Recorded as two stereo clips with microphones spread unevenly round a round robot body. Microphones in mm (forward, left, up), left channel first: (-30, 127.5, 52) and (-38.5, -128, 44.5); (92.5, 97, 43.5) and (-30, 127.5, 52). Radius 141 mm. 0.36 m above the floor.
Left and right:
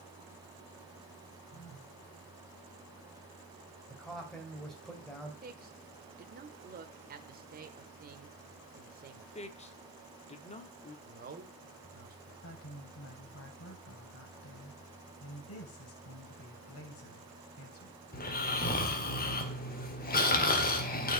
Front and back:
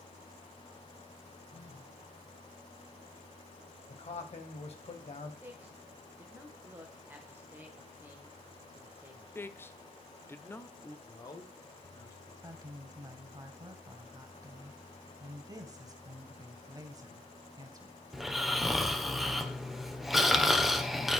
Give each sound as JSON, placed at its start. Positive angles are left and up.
{"t": 1.5, "sound": "a phone buzzing", "azimuth_deg": 10, "distance_m": 3.0}
{"t": 3.9, "sound": "a man speaking", "azimuth_deg": 0, "distance_m": 2.5}
{"t": 5.4, "sound": "a man speaking", "azimuth_deg": -120, "distance_m": 1.1}
{"t": 9.3, "sound": "a man speaking", "azimuth_deg": 40, "distance_m": 1.2}
{"t": 11.1, "sound": "a man speaking", "azimuth_deg": -60, "distance_m": 1.8}
{"t": 12.4, "sound": "a woman speaking", "azimuth_deg": 105, "distance_m": 2.5}
{"t": 18.1, "sound": "snoring", "azimuth_deg": 70, "distance_m": 1.6}